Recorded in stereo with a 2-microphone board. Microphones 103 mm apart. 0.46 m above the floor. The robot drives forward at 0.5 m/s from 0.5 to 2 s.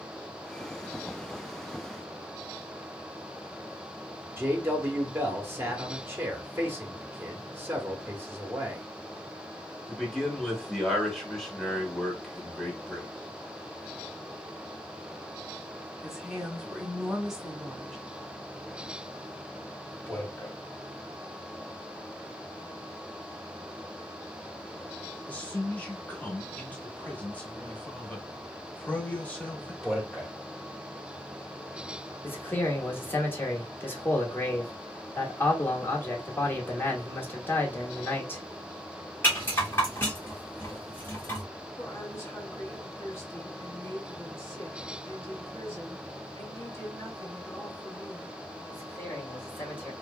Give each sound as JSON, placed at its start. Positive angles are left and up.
{"t": 4.4, "sound": "a man speaking", "side_deg": -20, "distance_m": 0.9}
{"t": 9.9, "sound": "a man speaking", "side_deg": 0, "distance_m": 1.3}
{"t": 16.0, "sound": "a woman speaking", "side_deg": -5, "distance_m": 0.9}
{"t": 20.1, "sound": "a man speaking", "side_deg": 15, "distance_m": 1.9}
{"t": 25.3, "sound": "a man speaking", "side_deg": 15, "distance_m": 0.8}
{"t": 29.8, "sound": "a man speaking", "side_deg": 0, "distance_m": 1.2}
{"t": 32.2, "sound": "a man speaking", "side_deg": 20, "distance_m": 0.9}
{"t": 39.2, "sound": "a rattle", "side_deg": 20, "distance_m": 1.4}
{"t": 41.8, "sound": "a woman speaking", "side_deg": 20, "distance_m": 2.0}
{"t": 48.7, "sound": "a man speaking", "side_deg": 20, "distance_m": 1.7}